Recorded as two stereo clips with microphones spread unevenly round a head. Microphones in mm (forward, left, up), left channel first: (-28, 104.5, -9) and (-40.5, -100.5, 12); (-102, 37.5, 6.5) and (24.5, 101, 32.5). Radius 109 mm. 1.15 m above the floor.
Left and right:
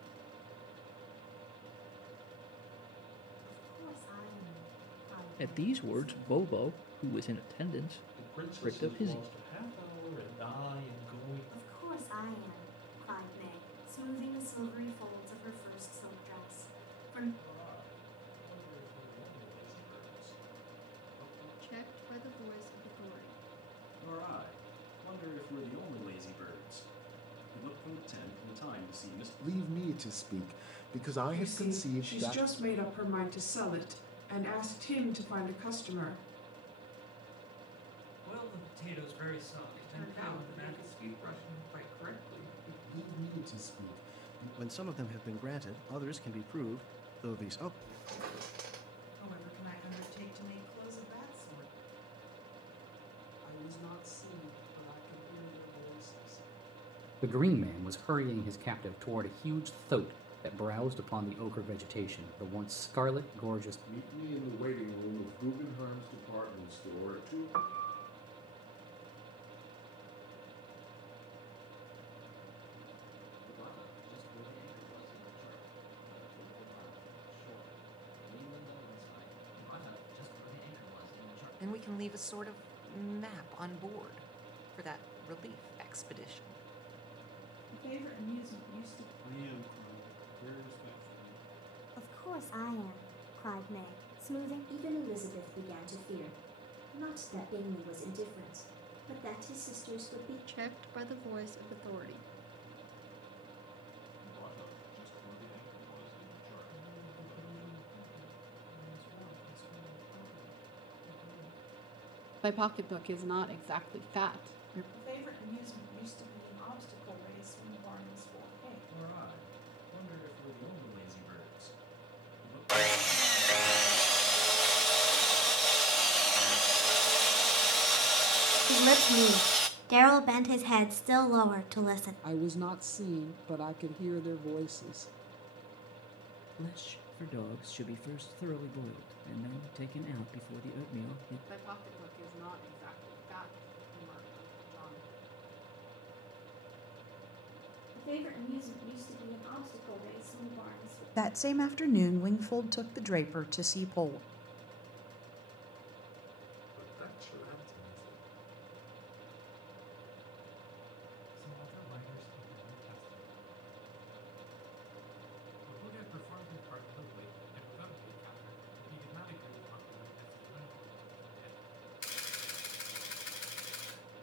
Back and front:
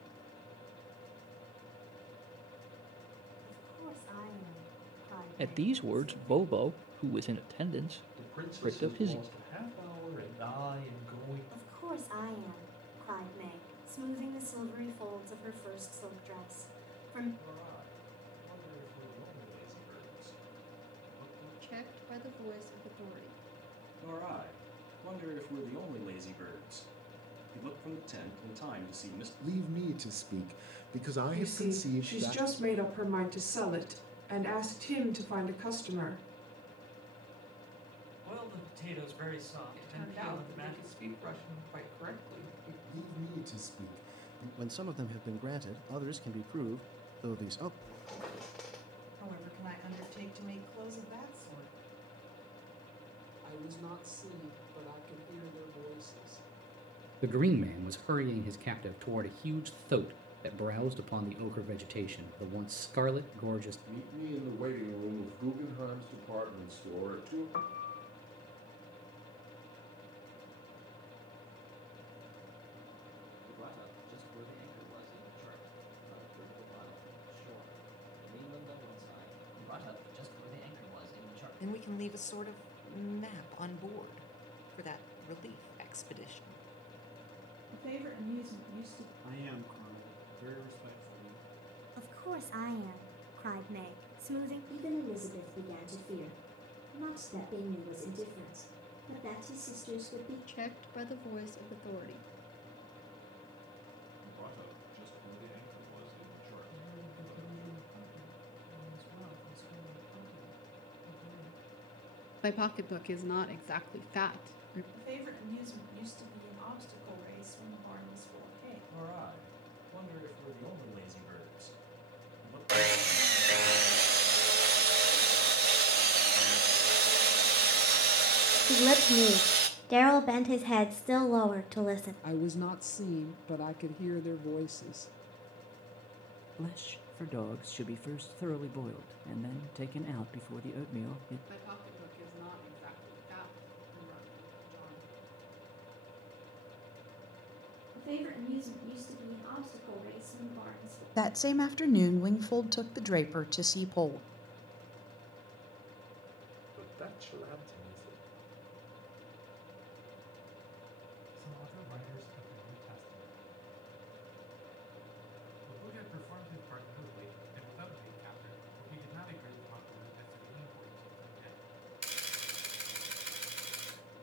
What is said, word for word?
At these words, Bobo, who was in attendance, pricked up his ears. A half hour, and I am going. Of course I am, cried Meg, smoothing the silvery folds of her first silk dress. From checked by the voice of authority. Nor I. Wonder if we're the only lazy birds. He looked from the tent in time to see Mister Leave me to speak, because I have see, conceived she's that... She's just made up her mind to sell it, and asked him to find a customer. Well, the potato's very soft. And now the man can speak Russian quite correctly. Leave me to speak. When some of them have been granted, others can be proved, though these... Oh. However, can I undertake to make clothes of that sort? I was not seen, but I could hear their voices. The green man was hurrying his captive toward a huge thoat that browsed upon the ochre vegetation, the once scarlet, gorgeous... Meet me in the waiting room of Guggenheim's department store at two... Then we can leave a sort of map on board for that relief expedition. A favorite amusement used to... I am, Colonel. Very respectfully. Of course I am, cried Meg, smoothing. Even Elizabeth began to fear. Not that Damon was indifferent, but that his sisters would be checked by the voice of authority. Brought up just where the anchor was in the chart. My pocketbook is not exactly fat. A favorite amusement used to be an obstacle race when the barn was full of hay. Or I wonder if we're the only lazy birds. His lips moved. Darrell bent his head still lower to listen. I was not seen, but I could hear their voices. Flesh for dogs should be first thoroughly boiled, and then taken out before the oatmeal. It My pocketbook is not exactly fat, remarked John. A favorite amusement used to be an obstacle race in the barns. That same afternoon, Wingfold took the draper to see Pole. But that's your anthem. Some other writers of the New Testament. But who had performed his part smoothly and without a big captor if he did not agree upon the weakness of Wingfold?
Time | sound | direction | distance
3.5 | a woman speaking | 45° left | 8 m
5.4 | a man speaking | 60° left | 0.7 m
8.2 | a man speaking | 25° left | 6 m
11.5 | a woman speaking | 75° left | 5 m
17.4 | a man speaking | 20° left | 7 m
21.6 | a woman speaking | 50° left | 2.5 m
24.0 | a man speaking | 30° left | 9 m
29.4 | a man speaking | 5° right | 1.2 m
31.3 | a woman speaking | 40° left | 9.5 m
38.2 | a man speaking | 45° left | 9 m
39.8 | a woman speaking | 45° left | 8.5 m
42.9 | a man speaking | 90° left | 5 m
44.6 | a man speaking | 10° left | 0.6 m
47.8 | a squeak | 55° right | 1.2 m
49.2 | a woman speaking | 45° left | 7 m
53.4 | a woman speaking | 85° left | 4.5 m
57.2 | a man speaking | 15° right | 0.9 m
63.9 | a man speaking | 45° left | 3 m
67.5 | a piano | 130° right | 0.6 m
73.5 | a man speaking | 20° left | 8 m
79.5 | a man speaking | 50° left | 8.5 m
81.6 | a woman speaking | straight behind | 1.4 m
87.7 | a woman speaking | 30° left | 2.5 m
89.2 | a man speaking | 35° left | 9.5 m
92.0 | a woman speaking | 15° left | 1.4 m
94.7 | a woman speaking | 40° right | 3 m
100.5 | a woman speaking | 125° right | 1.2 m
104.2 | a man speaking | 15° left | 7 m
106.7 | a woman speaking | 30° left | 8.5 m
112.4 | a woman speaking | 160° right | 1.1 m
114.9 | a woman speaking | 10° left | 6 m
118.9 | a man speaking | 40° left | 5.5 m
122.7 | sawing | 5° right | 1.0 m
128.7 | a woman speaking | 70° right | 1.3 m
132.2 | a woman speaking | 160° right | 0.8 m
136.6 | a man speaking | 130° left | 0.7 m
141.5 | a woman speaking | 10° right | 3.5 m
147.9 | a woman speaking | 25° left | 3.5 m
151.2 | a woman speaking | 155° left | 0.9 m
156.8 | a man speaking | 70° left | 3.5 m
161.4 | a man speaking | 25° left | 9 m
165.7 | a man speaking | 25° left | 8 m
172.0 | a camera shutter | 75° left | 6 m